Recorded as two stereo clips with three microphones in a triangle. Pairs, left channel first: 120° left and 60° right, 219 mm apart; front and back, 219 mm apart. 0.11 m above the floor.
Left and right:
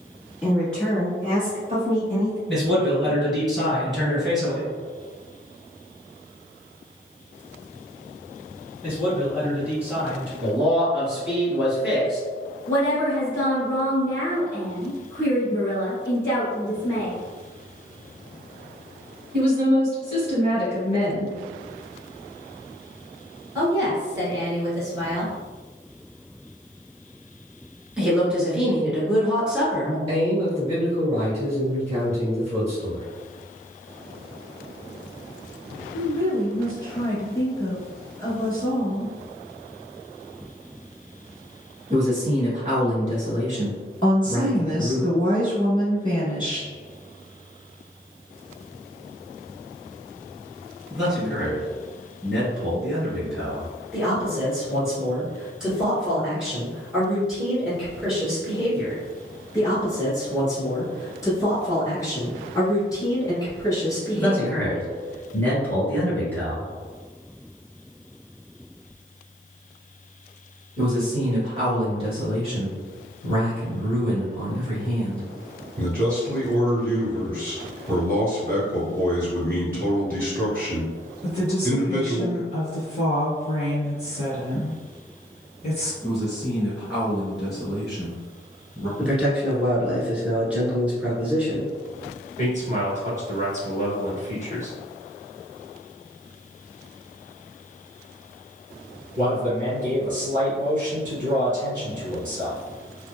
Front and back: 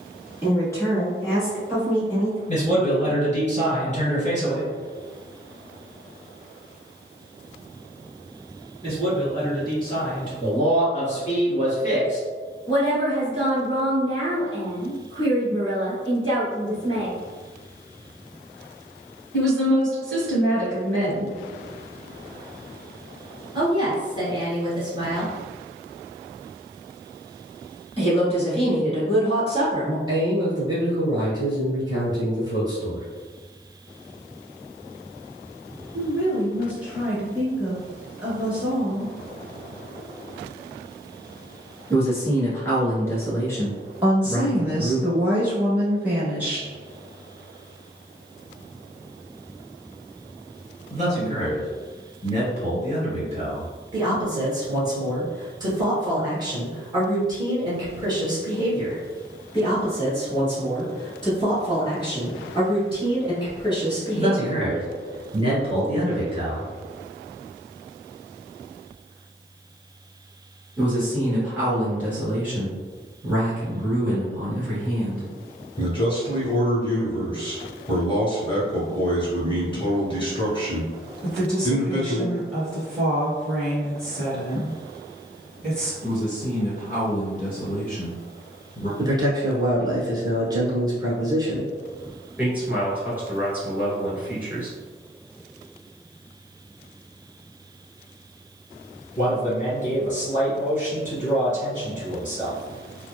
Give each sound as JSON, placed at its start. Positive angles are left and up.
{"t": 0.4, "sound": "a woman speaking", "azimuth_deg": 15, "distance_m": 1.4}
{"t": 2.5, "sound": "a man speaking", "azimuth_deg": 30, "distance_m": 2.0}
{"t": 8.8, "sound": "a man speaking", "azimuth_deg": 5, "distance_m": 1.7}
{"t": 10.4, "sound": "a man speaking", "azimuth_deg": 25, "distance_m": 1.6}
{"t": 12.7, "sound": "a woman speaking", "azimuth_deg": 50, "distance_m": 1.5}
{"t": 19.3, "sound": "a woman speaking", "azimuth_deg": 85, "distance_m": 1.9}
{"t": 23.6, "sound": "a woman speaking", "azimuth_deg": -125, "distance_m": 1.3}
{"t": 28.0, "sound": "a woman speaking", "azimuth_deg": 20, "distance_m": 1.4}
{"t": 30.1, "sound": "a man speaking", "azimuth_deg": -125, "distance_m": 1.2}
{"t": 35.9, "sound": "a woman speaking", "azimuth_deg": 110, "distance_m": 1.1}
{"t": 41.9, "sound": "a man speaking", "azimuth_deg": -70, "distance_m": 1.2}
{"t": 44.0, "sound": "a woman speaking", "azimuth_deg": 115, "distance_m": 1.1}
{"t": 50.9, "sound": "a man speaking", "azimuth_deg": 25, "distance_m": 2.0}
{"t": 53.9, "sound": "a man speaking", "azimuth_deg": -145, "distance_m": 1.4}
{"t": 59.5, "sound": "a man speaking", "azimuth_deg": 55, "distance_m": 1.3}
{"t": 64.2, "sound": "a man speaking", "azimuth_deg": -170, "distance_m": 1.4}
{"t": 70.8, "sound": "a man speaking", "azimuth_deg": 105, "distance_m": 1.6}
{"t": 75.8, "sound": "a man speaking", "azimuth_deg": -60, "distance_m": 1.4}
{"t": 81.2, "sound": "a woman speaking", "azimuth_deg": 85, "distance_m": 1.9}
{"t": 86.0, "sound": "a man speaking", "azimuth_deg": 30, "distance_m": 1.9}
{"t": 89.0, "sound": "a man speaking", "azimuth_deg": -135, "distance_m": 1.1}
{"t": 92.4, "sound": "a man speaking", "azimuth_deg": 105, "distance_m": 1.3}
{"t": 99.2, "sound": "a man speaking", "azimuth_deg": -35, "distance_m": 1.5}